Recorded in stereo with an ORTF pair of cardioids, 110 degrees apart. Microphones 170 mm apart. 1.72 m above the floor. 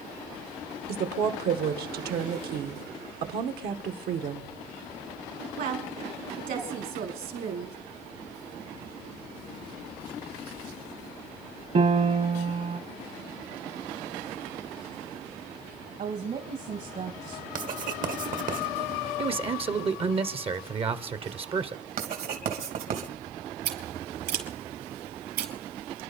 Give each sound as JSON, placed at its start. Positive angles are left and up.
{"t": 0.9, "sound": "a woman speaking", "azimuth_deg": -65, "distance_m": 1.9}
{"t": 5.6, "sound": "a woman speaking", "azimuth_deg": -70, "distance_m": 4.5}
{"t": 11.8, "sound": "a piano", "azimuth_deg": -40, "distance_m": 1.5}
{"t": 16.0, "sound": "a woman speaking", "azimuth_deg": -50, "distance_m": 1.9}
{"t": 17.6, "sound": "writing", "azimuth_deg": -55, "distance_m": 1.6}
{"t": 19.2, "sound": "a man speaking", "azimuth_deg": -35, "distance_m": 1.1}
{"t": 22.0, "sound": "writing", "azimuth_deg": -65, "distance_m": 3.0}
{"t": 23.6, "sound": "scissors", "azimuth_deg": -65, "distance_m": 5.5}